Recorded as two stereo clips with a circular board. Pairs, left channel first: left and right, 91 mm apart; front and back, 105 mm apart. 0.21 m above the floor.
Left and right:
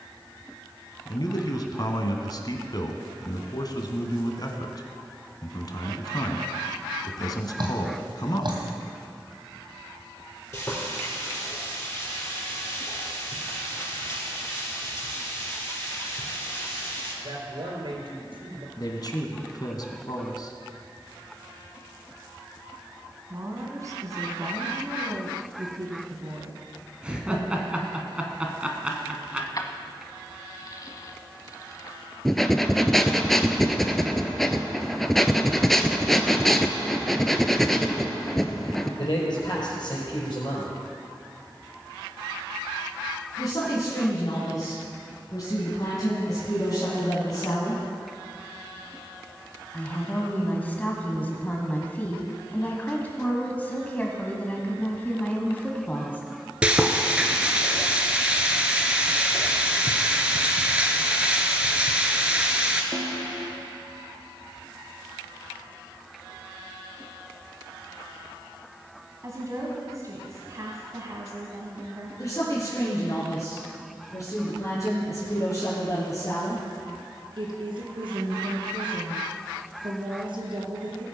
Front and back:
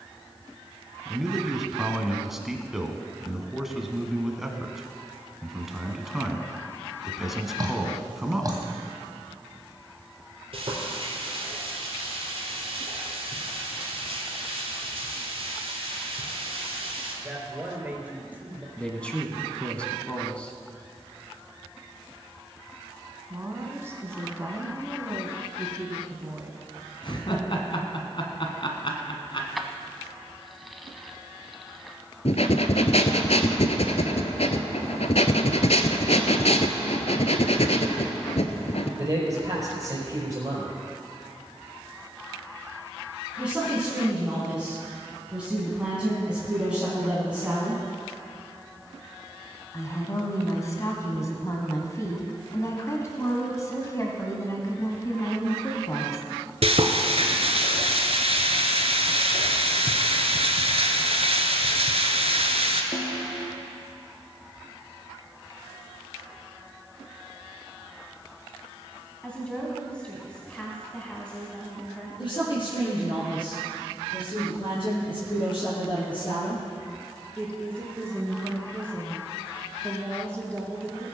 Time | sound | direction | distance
1.1 | a man speaking | 95° left | 1.4 m
7.6 | dripping | 125° right | 2.5 m
10.5 | frying | 150° left | 4 m
17.2 | a man speaking | 105° right | 3 m
18.8 | a man speaking | 75° left | 1.5 m
23.3 | a woman speaking | 125° right | 1.8 m
27.0 | laughter | 15° right | 1.8 m
29.6 | keys jangling | 90° left | 0.9 m
32.2 | breathing | straight ahead | 0.9 m
39.0 | a man speaking | 125° left | 4.5 m
43.4 | a woman speaking | 105° left | 2 m
49.7 | a woman speaking | 30° left | 1.4 m
56.6 | frying | 170° right | 1.3 m
62.9 | a snare drum | 25° right | 2.0 m
69.2 | a woman speaking | 75° right | 1.7 m
72.2 | a woman speaking | 40° left | 3.5 m
77.4 | a woman speaking | 80° right | 3 m